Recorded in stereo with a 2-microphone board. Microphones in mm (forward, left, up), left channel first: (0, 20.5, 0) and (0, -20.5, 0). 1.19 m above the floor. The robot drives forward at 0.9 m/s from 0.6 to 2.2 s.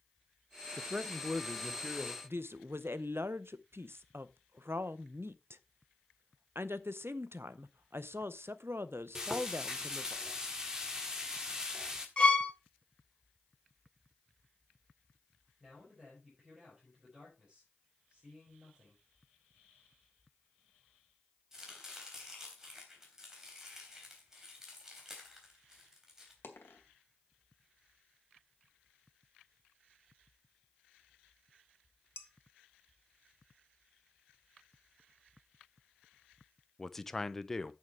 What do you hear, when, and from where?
0.8 s a man speaking: 25° right (ahead or behind), 0.6 m; by 2.1 s 10° right (ahead or behind), 1.5 m
2.2 s a woman speaking: 70° right (ahead or behind), 0.7 m
9.2 s frying: 15° right (ahead or behind), 1.6 m
12.2 s a violin: 30° left (ahead or behind), 1.3 m
15.6 s a man speaking: 25° right (ahead or behind), 5.5 m
21.5 s chopping: 15° right (ahead or behind), 3 m
26.4 s a dropped coin: 60° left (ahead or behind), 2.5 m
32.2 s dishes clattering: 75° left (ahead or behind), 1.7 m
36.8 s a man speaking: 10° left (ahead or behind), 0.6 m